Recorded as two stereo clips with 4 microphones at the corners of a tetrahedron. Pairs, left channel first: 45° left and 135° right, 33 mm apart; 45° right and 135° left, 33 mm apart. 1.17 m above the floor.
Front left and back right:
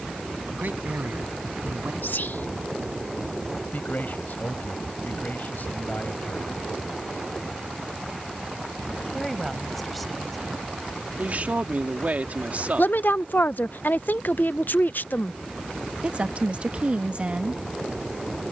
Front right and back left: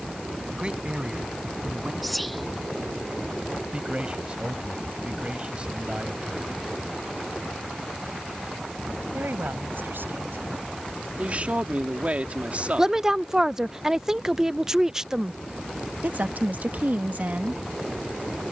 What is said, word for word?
A great barrier in a wet sea. Be gracious, open, be gracious in thy approach. Very well, Mister Saint. You showed me the way to my son. Let me down farther, and I think I'll be able to reach them. It's up to Mister King's end.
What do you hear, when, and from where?
0.5 s a man speaking: 160° right
2.0 s whispering: 45° left
3.7 s a man speaking: 75° left
9.1 s a woman speaking: 130° left
11.2 s a man speaking: straight behind
12.8 s a woman speaking: 60° left
16.0 s a woman speaking: 170° left